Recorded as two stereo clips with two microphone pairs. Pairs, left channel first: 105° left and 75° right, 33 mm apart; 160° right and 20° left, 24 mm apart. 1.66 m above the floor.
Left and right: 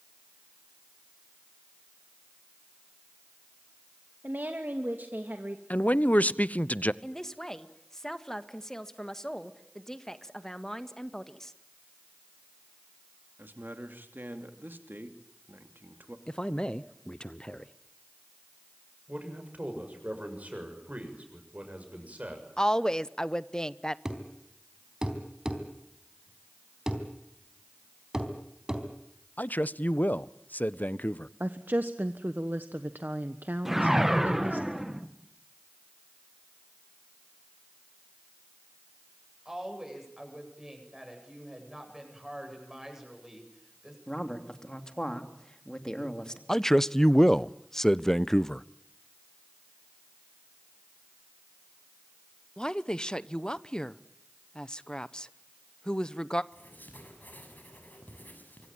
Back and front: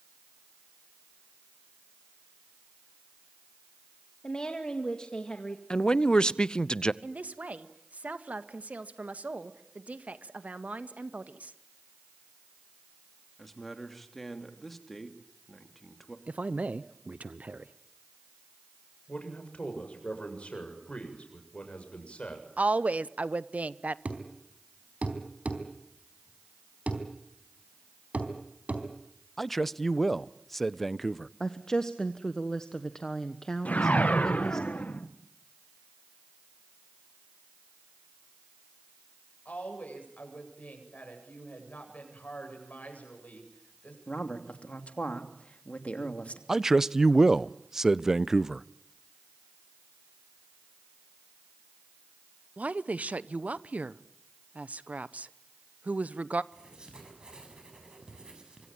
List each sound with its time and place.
4.2 s a woman speaking: 100° right, 2.5 m
5.7 s a man speaking: 145° left, 0.8 m
7.0 s a man speaking: 30° left, 1.6 m
13.4 s a man speaking: 75° right, 2.5 m
16.3 s a man speaking: 40° left, 0.9 m
19.1 s a man speaking: 120° right, 7 m
22.6 s a woman speaking: 35° left, 0.8 m
24.1 s a thud: 5° right, 3.5 m
29.4 s a man speaking: 125° left, 0.8 m
31.4 s a woman speaking: 90° right, 1.3 m
33.6 s a whoosh: 155° right, 1.8 m
39.5 s a woman speaking: 150° right, 8.5 m
44.1 s a man speaking: 175° left, 3 m
46.5 s a man speaking: 65° left, 0.5 m
52.6 s a woman speaking: 40° left, 0.9 m
56.5 s writing: 80° left, 7 m